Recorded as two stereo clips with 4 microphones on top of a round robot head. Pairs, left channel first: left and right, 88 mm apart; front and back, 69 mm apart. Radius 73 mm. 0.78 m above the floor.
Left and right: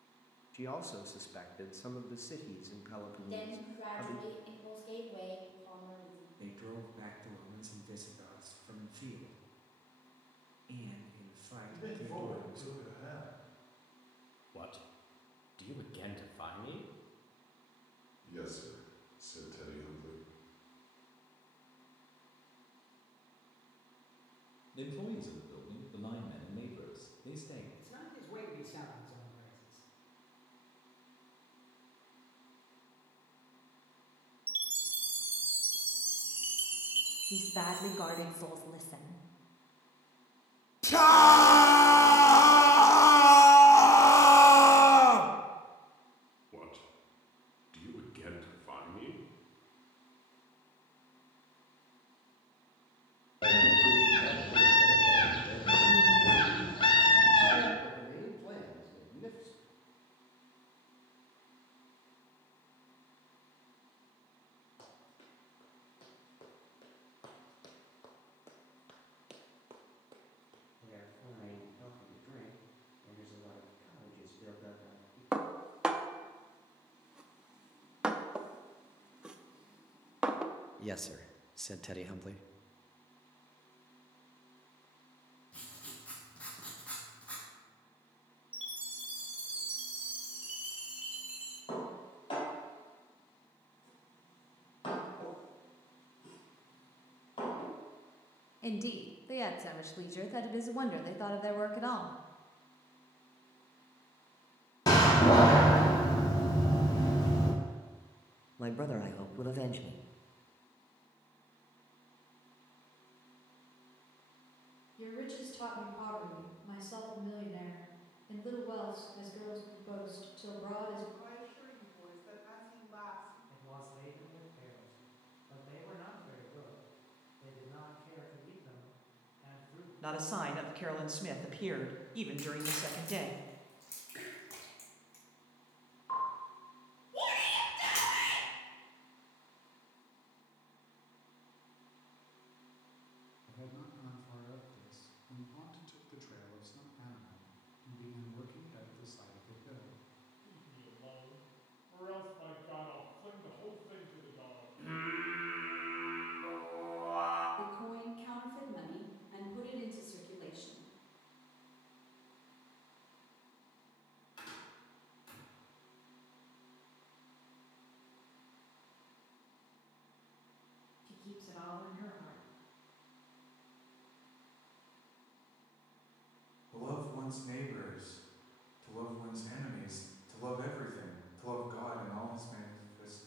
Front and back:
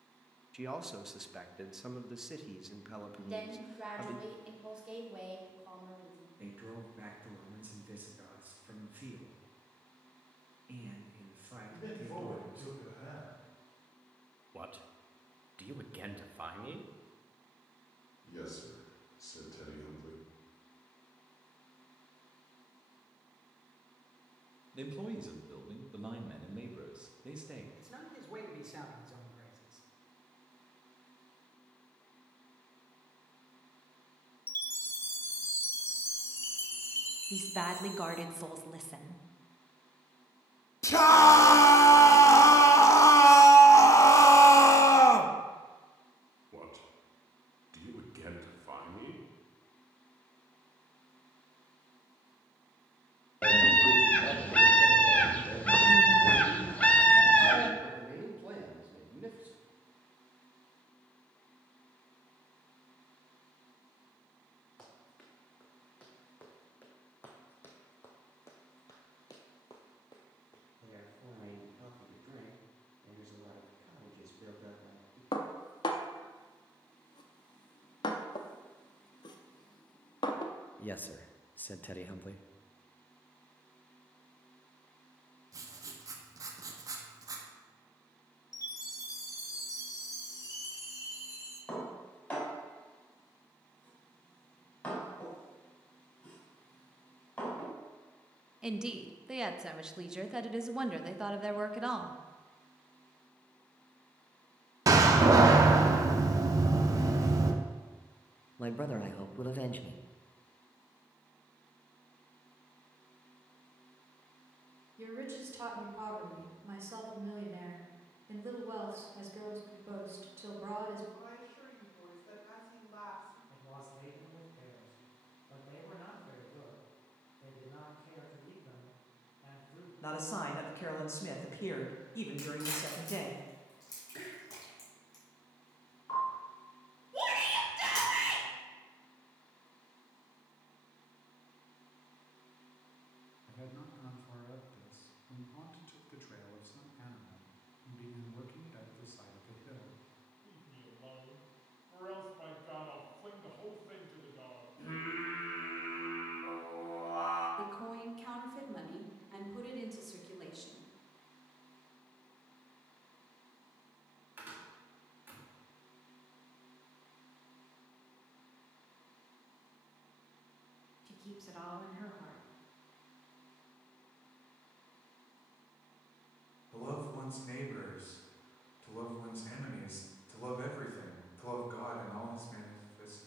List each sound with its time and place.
0.5 s a man speaking: 105° left, 0.7 m
3.2 s a woman speaking: 105° left, 2.0 m
6.4 s a man speaking: 115° right, 1.3 m
11.7 s a man speaking: 40° left, 2 m
14.5 s a man speaking: 115° left, 0.9 m
18.2 s a man speaking: 35° left, 3 m
24.7 s a man speaking: 105° left, 1.0 m
27.8 s a man speaking: 100° left, 2.5 m
34.5 s a chime: 35° right, 0.8 m
37.3 s a woman speaking: 95° left, 0.9 m
40.8 s a scream: 40° left, 0.8 m
46.5 s a man speaking: 170° left, 1.3 m
53.4 s a scream: 70° left, 1.1 m
57.8 s a man speaking: 120° left, 1.2 m
64.8 s running footsteps: 70° left, 3 m; by 70.6 s 65° right, 1.3 m
70.8 s a man speaking: 150° left, 1.5 m
75.3 s dishes clattering: 10° right, 0.6 m
80.8 s a man speaking: 10° left, 0.5 m
85.5 s writing: 165° left, 1.1 m
88.5 s a chime: 15° right, 1.7 m
91.7 s dishes clattering: 65° left, 3.5 m
98.6 s a woman speaking: 105° left, 0.8 m
104.9 s a door slam: 145° left, 0.8 m
108.6 s a man speaking: 50° left, 0.7 m
115.0 s a woman speaking: 130° left, 2 m
121.1 s a woman speaking: 30° left, 4 m
123.5 s a man speaking: 20° left, 3 m
130.0 s a man speaking: 15° right, 1.2 m
132.4 s a crack: 35° left, 3 m
137.1 s a shout: 95° left, 2 m
143.5 s a man speaking: 55° left, 1.5 m
150.4 s a man speaking: 80° left, 3 m
154.8 s singing: 20° left, 2.5 m
157.6 s a woman speaking: 90° left, 2.5 m
164.4 s a cupboard door: 120° left, 2.5 m
171.1 s a woman speaking: 95° left, 1.3 m
176.7 s a man speaking: 55° left, 3 m